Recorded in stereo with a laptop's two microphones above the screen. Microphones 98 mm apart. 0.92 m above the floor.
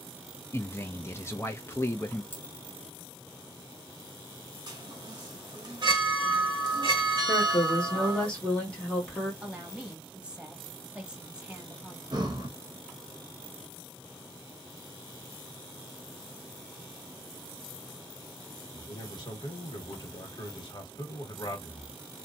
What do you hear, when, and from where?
0.5 s a man speaking: 25° left (ahead or behind), 0.6 m
2.3 s a dropped coin: 20° left (ahead or behind), 1.7 m
4.7 s a chime: 45° right (ahead or behind), 0.9 m
7.3 s a woman speaking: 10° left (ahead or behind), 1.5 m
9.4 s a woman speaking: 10° right (ahead or behind), 1.5 m
12.1 s breathing: 45° right (ahead or behind), 0.7 m
18.7 s a man speaking: 45° left (ahead or behind), 1.1 m